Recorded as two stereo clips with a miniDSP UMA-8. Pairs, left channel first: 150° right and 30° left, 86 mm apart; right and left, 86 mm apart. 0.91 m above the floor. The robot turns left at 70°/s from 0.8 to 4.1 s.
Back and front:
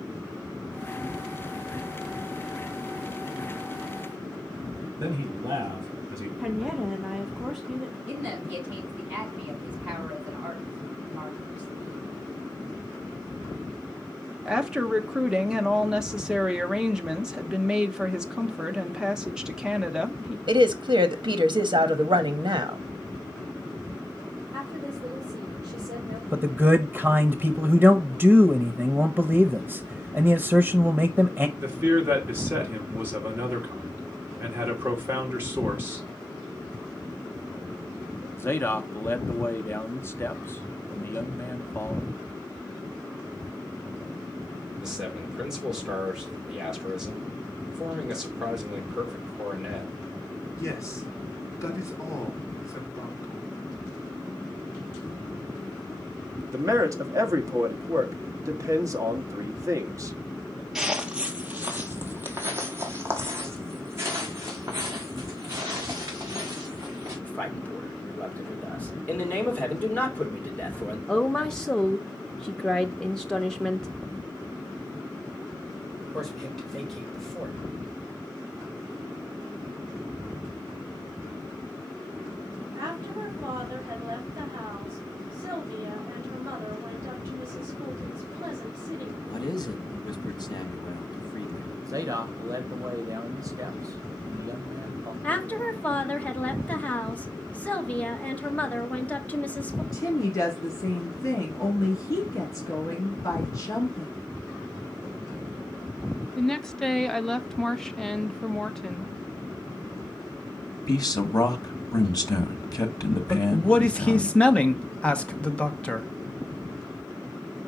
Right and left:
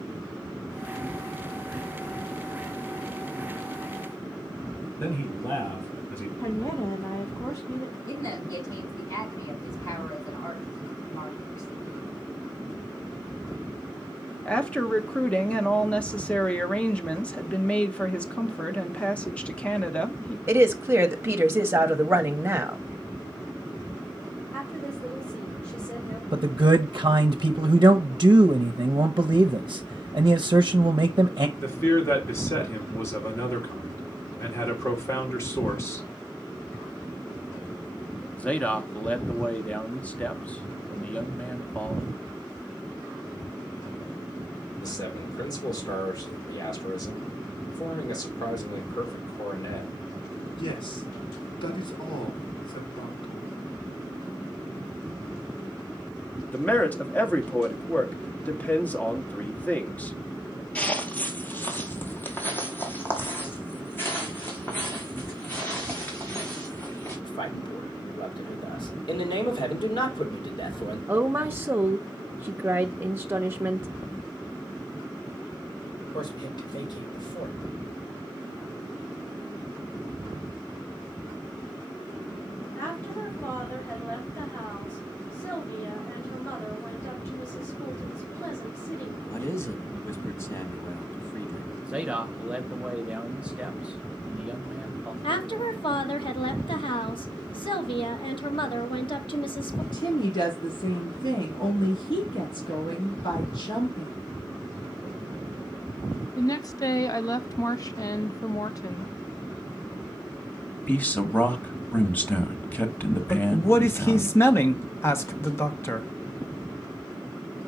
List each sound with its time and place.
5.0 s a man speaking: 20° right, 4.5 m
6.4 s a woman speaking: 55° right, 1.0 m
8.1 s a woman speaking: 30° right, 5 m
14.4 s a woman speaking: 40° right, 0.7 m
20.5 s a woman speaking: 30° left, 1.0 m
24.5 s a woman speaking: 15° right, 3.5 m
26.3 s a man speaking: 95° left, 0.6 m
31.6 s a man speaking: 35° right, 2.5 m
38.4 s a man speaking: 150° right, 0.8 m
44.8 s a man speaking: 50° right, 2.5 m
50.6 s a man speaking: 100° right, 3.5 m
56.5 s a man speaking: 20° right, 1.2 m
60.8 s footsteps: 45° right, 1.0 m; by 67.1 s 25° right, 5 m
67.2 s a man speaking: 80° right, 2.5 m
71.1 s a woman speaking: 135° left, 0.6 m
76.1 s a man speaking: 60° right, 4 m
82.8 s a woman speaking: 30° right, 3.5 m
89.3 s a man speaking: 145° right, 1.2 m
91.8 s a man speaking: 25° left, 1.2 m
95.2 s a woman speaking: 80° right, 1.2 m
99.9 s a woman speaking: 110° right, 2.5 m
106.4 s a woman speaking: 70° right, 0.6 m
110.9 s a man speaking: 155° right, 1.1 m
113.3 s a man speaking: 90° right, 0.8 m